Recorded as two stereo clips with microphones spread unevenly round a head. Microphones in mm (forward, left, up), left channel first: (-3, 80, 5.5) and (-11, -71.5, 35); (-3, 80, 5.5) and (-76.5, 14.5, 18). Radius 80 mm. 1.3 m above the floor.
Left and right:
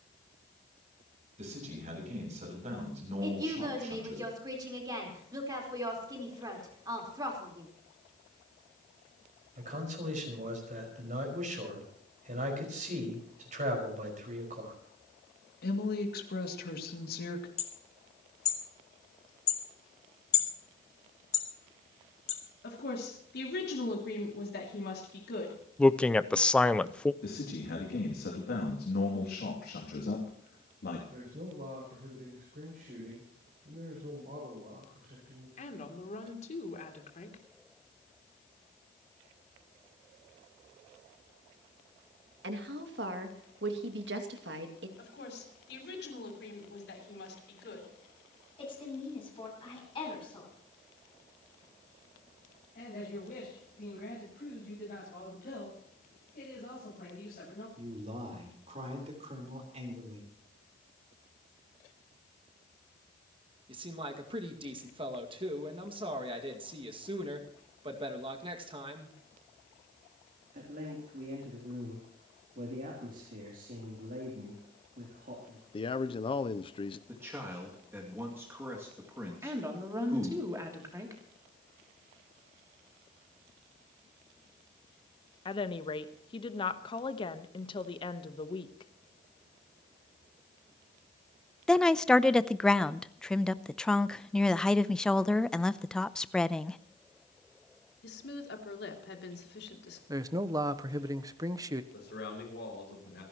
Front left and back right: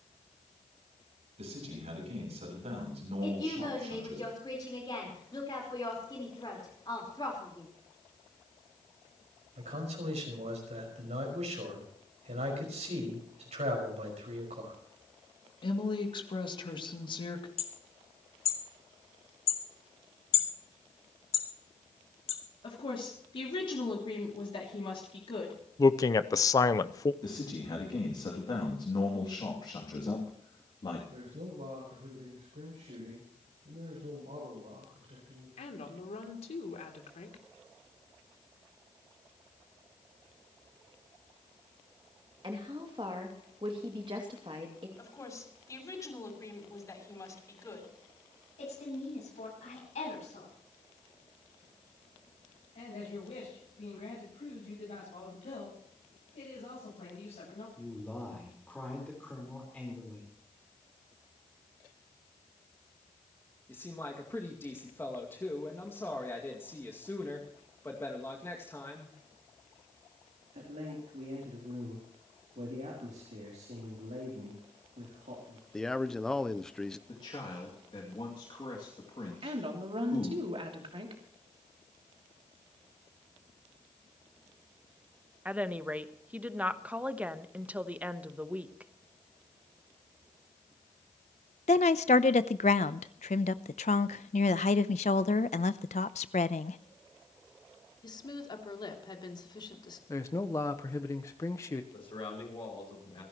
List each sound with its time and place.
1.4 s a man speaking: 135° right, 8 m
3.2 s a woman speaking: 25° right, 4.5 m
9.6 s a man speaking: 130° right, 5.5 m
15.6 s a woman speaking: 75° left, 2.5 m
17.6 s hammering: 40° left, 2 m
22.6 s a woman speaking: 70° left, 2.5 m
25.8 s a man speaking: 20° left, 0.6 m
27.2 s a man speaking: 80° left, 3 m
31.1 s a man speaking: 130° right, 7 m
35.6 s a woman speaking: 40° left, 3 m
42.4 s a woman speaking: 75° right, 2.5 m
45.0 s a woman speaking: 95° left, 6.5 m
48.6 s a woman speaking: 25° left, 8 m
52.8 s a man speaking: 50° left, 9.5 m
57.8 s a man speaking: 40° right, 4 m
63.7 s a man speaking: 35° right, 2 m
70.5 s a man speaking: 125° right, 3 m
75.7 s a man speaking: 120° left, 0.6 m
77.1 s a man speaking: 15° right, 2.5 m
79.4 s a woman speaking: 165° right, 3 m
85.5 s a woman speaking: 145° left, 1.2 m
91.7 s a woman speaking: straight ahead, 0.5 m
98.0 s a woman speaking: 85° left, 3 m
100.1 s a man speaking: 20° right, 0.8 m
101.9 s a man speaking: 75° left, 6 m